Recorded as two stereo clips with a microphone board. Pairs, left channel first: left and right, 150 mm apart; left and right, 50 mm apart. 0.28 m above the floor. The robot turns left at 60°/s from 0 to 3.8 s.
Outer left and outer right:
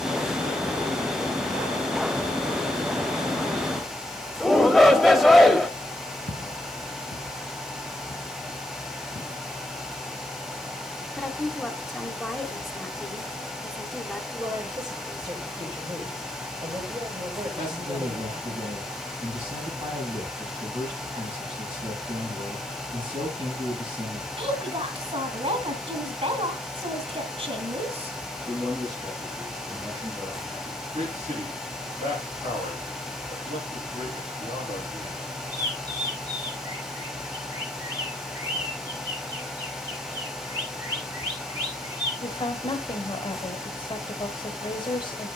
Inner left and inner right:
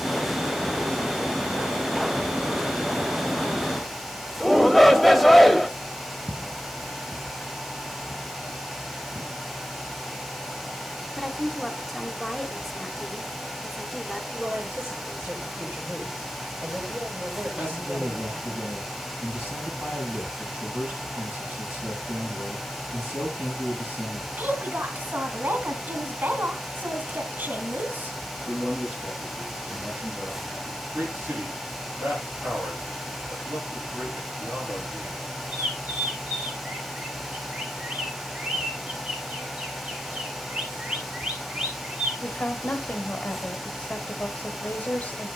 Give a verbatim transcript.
But I think you ought to tell me why it was not to you, because I do love you. Well, I just think it's pretty I love you. I love it. That's the way you have to go. And decided by a list of perverse princesses left in the way, and so came to a descent. Oh, that's sorry, I think it's better. So it's got chimneys. The one respected you, and nothing but great city, vast power, but nothing great beyond our dreams. We found nothing, however, except a box of razors and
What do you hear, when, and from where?
4.4 s a shout: centre (ahead or behind), 0.9 m
6.3 s footsteps: 75° right (ahead or behind), 1.3 m; by 9.4 s 85° right, 3.5 m
11.2 s a woman speaking: centre (ahead or behind), 1.6 m
14.3 s a man speaking: 30° right (ahead or behind), 8 m
17.6 s a man speaking: 35° right (ahead or behind), 8 m
24.4 s a woman speaking: 40° right (ahead or behind), 1.9 m
28.5 s a man speaking: 25° right (ahead or behind), 6.5 m
30.9 s a man speaking: 50° right (ahead or behind), 6.5 m
35.5 s a bird: 25° right (ahead or behind), 7.5 m
42.2 s a woman speaking: 35° left (ahead or behind), 1.2 m